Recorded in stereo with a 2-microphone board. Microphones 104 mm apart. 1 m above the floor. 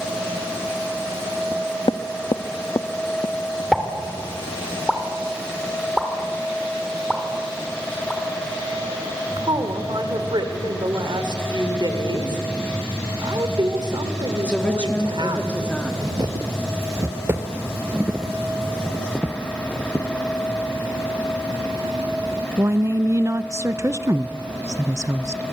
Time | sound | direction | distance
1.5 | knocking | 50° left (ahead or behind) | 0.8 m
3.7 | a pop | 5° left (ahead or behind) | 3 m
9.4 | a woman speaking | 45° right (ahead or behind) | 3 m
14.4 | a woman speaking | 10° left (ahead or behind) | 2.5 m
16.0 | footsteps | 40° right (ahead or behind) | 1.3 m
22.6 | a woman speaking | 25° right (ahead or behind) | 0.6 m